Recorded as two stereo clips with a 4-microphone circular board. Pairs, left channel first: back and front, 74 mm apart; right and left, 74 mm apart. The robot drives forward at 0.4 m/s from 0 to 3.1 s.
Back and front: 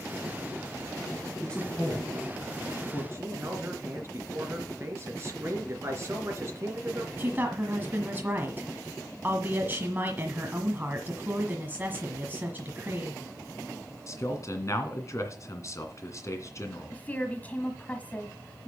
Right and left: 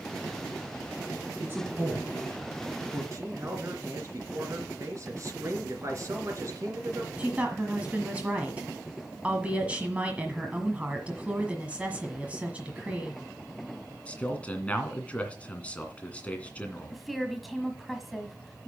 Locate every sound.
1.4 s a man speaking: 115° left, 1.8 m; by 3.0 s 140° left, 2 m
3.1 s a man speaking: 50° left, 3 m
7.2 s a woman speaking: 35° left, 1.6 m
14.1 s a man speaking: 155° right, 2 m
16.9 s a woman speaking: straight behind, 1.4 m